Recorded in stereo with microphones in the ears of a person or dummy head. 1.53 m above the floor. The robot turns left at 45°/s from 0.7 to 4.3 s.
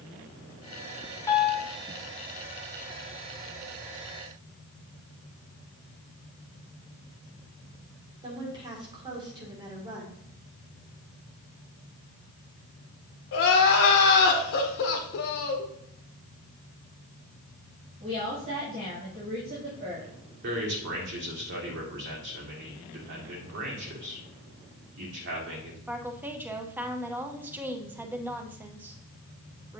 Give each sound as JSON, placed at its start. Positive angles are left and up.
{"t": 1.3, "sound": "a piano", "side_deg": 25, "distance_m": 1.0}
{"t": 8.2, "sound": "a woman speaking", "side_deg": -25, "distance_m": 2.0}
{"t": 13.3, "sound": "crying", "side_deg": 60, "distance_m": 1.1}
{"t": 18.0, "sound": "a woman speaking", "side_deg": -45, "distance_m": 2.5}
{"t": 20.4, "sound": "a man speaking", "side_deg": -55, "distance_m": 1.9}
{"t": 25.9, "sound": "a woman speaking", "side_deg": -10, "distance_m": 0.8}